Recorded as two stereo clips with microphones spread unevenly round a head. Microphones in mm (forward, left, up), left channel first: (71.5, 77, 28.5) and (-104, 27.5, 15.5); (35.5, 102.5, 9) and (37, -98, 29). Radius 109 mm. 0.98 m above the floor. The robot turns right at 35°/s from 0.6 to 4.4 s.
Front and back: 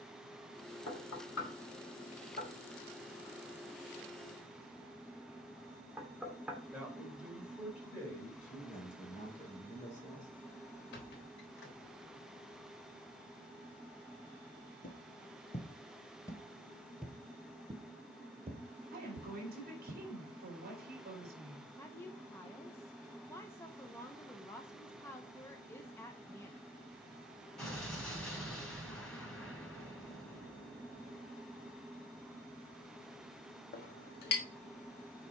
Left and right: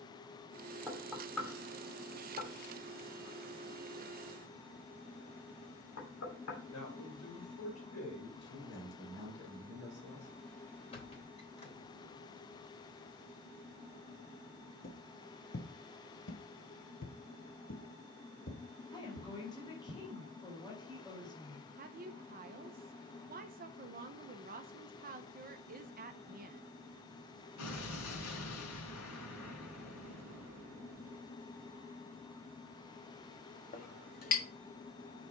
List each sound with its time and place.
0.9 s knocking: 10° right, 2.5 m; by 6.6 s 110° left, 2.5 m
6.7 s a man speaking: 110° left, 4 m
8.4 s a man speaking: 65° left, 3.5 m
10.9 s a squeak: 30° left, 3.5 m
14.8 s footsteps: 50° left, 1.8 m; by 19.9 s 155° left, 2.5 m
18.9 s a woman speaking: 160° left, 3 m
21.8 s a woman speaking: 60° right, 0.6 m
27.6 s an explosion: 100° left, 4 m
33.7 s a clink: 45° left, 1.5 m